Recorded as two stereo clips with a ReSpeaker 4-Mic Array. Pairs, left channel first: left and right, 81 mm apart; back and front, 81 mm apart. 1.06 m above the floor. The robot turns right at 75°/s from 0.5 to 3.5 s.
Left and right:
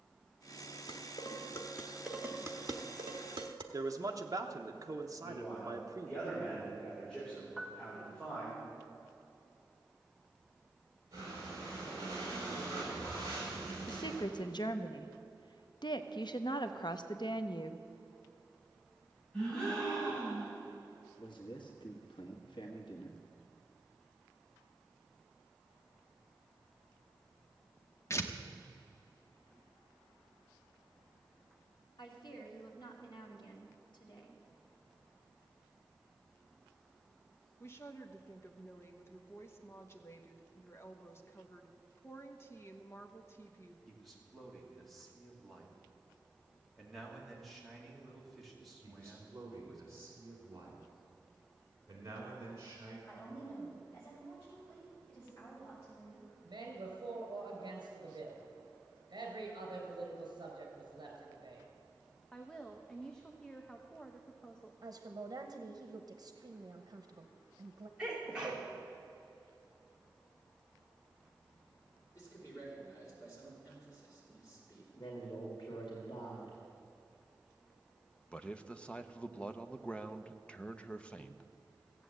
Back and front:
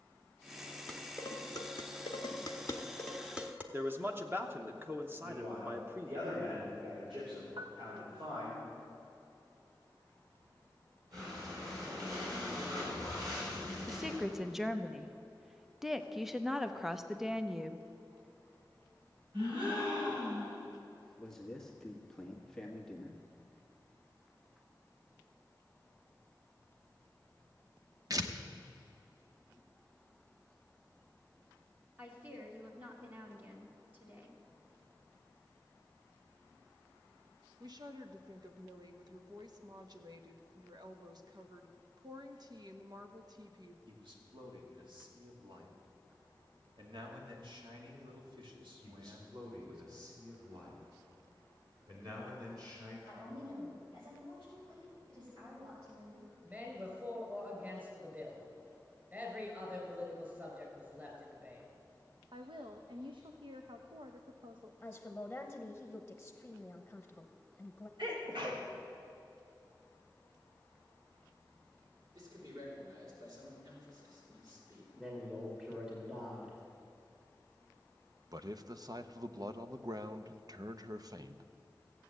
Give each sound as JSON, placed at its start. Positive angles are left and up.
{"t": 0.9, "sound": "dishes clattering", "azimuth_deg": 95, "distance_m": 1.0}
{"t": 3.7, "sound": "a man speaking", "azimuth_deg": -55, "distance_m": 1.0}
{"t": 5.2, "sound": "a man speaking", "azimuth_deg": 10, "distance_m": 4.0}
{"t": 7.6, "sound": "a piano", "azimuth_deg": 0, "distance_m": 1.1}
{"t": 11.1, "sound": "breathing", "azimuth_deg": -40, "distance_m": 6.5}
{"t": 13.9, "sound": "a woman speaking", "azimuth_deg": 85, "distance_m": 0.6}
{"t": 19.3, "sound": "a gasp", "azimuth_deg": 10, "distance_m": 6.0}
{"t": 21.2, "sound": "a man speaking", "azimuth_deg": 95, "distance_m": 1.4}
{"t": 28.1, "sound": "tearing paper", "azimuth_deg": 40, "distance_m": 0.8}
{"t": 32.0, "sound": "a woman speaking", "azimuth_deg": 70, "distance_m": 2.5}
{"t": 37.6, "sound": "a woman speaking", "azimuth_deg": 35, "distance_m": 1.2}
{"t": 43.9, "sound": "a man speaking", "azimuth_deg": 0, "distance_m": 2.5}
{"t": 48.8, "sound": "a man speaking", "azimuth_deg": -35, "distance_m": 4.0}
{"t": 53.1, "sound": "a woman speaking", "azimuth_deg": 30, "distance_m": 6.0}
{"t": 56.4, "sound": "a man speaking", "azimuth_deg": -65, "distance_m": 4.0}
{"t": 62.3, "sound": "a woman speaking", "azimuth_deg": 10, "distance_m": 0.8}
{"t": 64.8, "sound": "a woman speaking", "azimuth_deg": -100, "distance_m": 0.9}
{"t": 68.0, "sound": "a sneeze", "azimuth_deg": -10, "distance_m": 3.0}
{"t": 72.2, "sound": "a man speaking", "azimuth_deg": 40, "distance_m": 5.0}
{"t": 75.0, "sound": "a man speaking", "azimuth_deg": 75, "distance_m": 2.0}
{"t": 78.3, "sound": "a man speaking", "azimuth_deg": 20, "distance_m": 0.7}